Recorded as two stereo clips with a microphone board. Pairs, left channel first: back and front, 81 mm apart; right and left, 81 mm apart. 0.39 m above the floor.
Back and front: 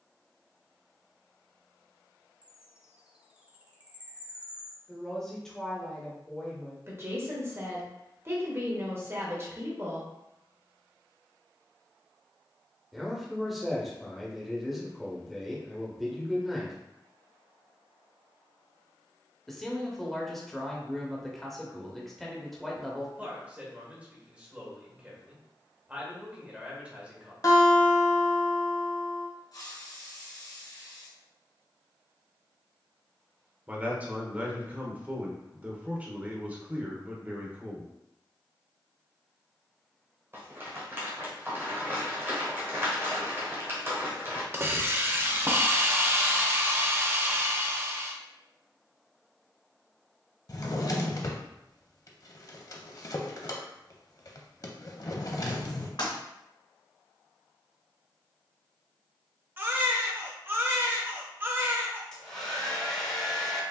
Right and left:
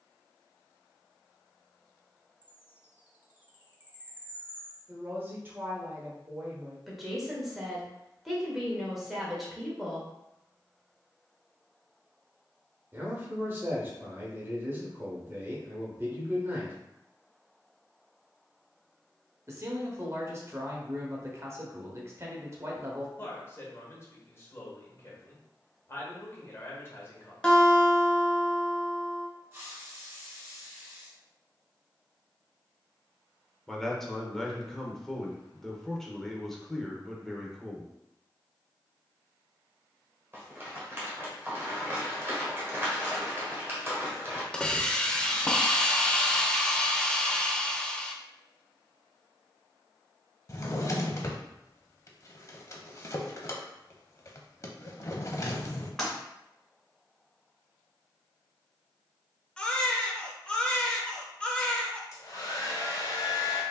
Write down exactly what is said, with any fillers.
The rosy twilight of boyhood. But Jason said, they can be no savage people. Now if you are satisfied that it is a cold day, I will bid you good night. The ceiling of the largest drawing room of the Casa Gould extended its white level. Clark, said Norman, speaking slowly and carefully, I've been looking at our advertising copy. By that time, night had come fully, though fortunately it was clear but very cold.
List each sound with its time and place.
2.4 s a chime: 55° left, 0.6 m
4.9 s a woman speaking: 100° left, 1.0 m
6.9 s a woman speaking: 5° left, 1.1 m
12.9 s a man speaking: 85° left, 1.1 m
19.5 s a man speaking: 95° left, 1.0 m
23.2 s a man speaking: 65° right, 1.3 m
27.4 s a guitar: 165° right, 0.8 m
29.5 s a hiss: 150° left, 2 m
33.7 s a man speaking: 15° right, 0.8 m
40.3 s a rattle: 40° left, 1.4 m
44.5 s a hiss: 20° right, 0.5 m
50.5 s a drawer: 140° right, 0.6 m
56.0 s breaking glass: 175° right, 2 m
59.6 s a baby crying: 25° right, 0.7 m
62.1 s a hair dryer: 100° right, 1.4 m